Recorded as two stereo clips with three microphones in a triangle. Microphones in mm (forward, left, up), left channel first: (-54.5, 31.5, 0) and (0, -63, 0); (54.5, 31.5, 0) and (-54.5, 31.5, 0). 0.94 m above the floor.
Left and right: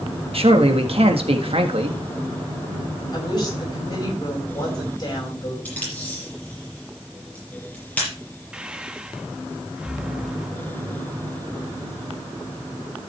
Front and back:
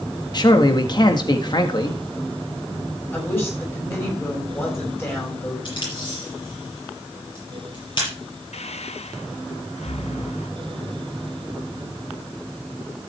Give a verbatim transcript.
Surely we can speak frankly. I wish the committee room wasn't downvoted.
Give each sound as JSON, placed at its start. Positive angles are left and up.
{"t": 0.3, "sound": "a man speaking", "azimuth_deg": -45, "distance_m": 1.4}
{"t": 3.1, "sound": "a woman speaking", "azimuth_deg": 70, "distance_m": 5.5}
{"t": 5.7, "sound": "tape being pulled", "azimuth_deg": 45, "distance_m": 6.0}
{"t": 8.5, "sound": "breathing", "azimuth_deg": 20, "distance_m": 0.6}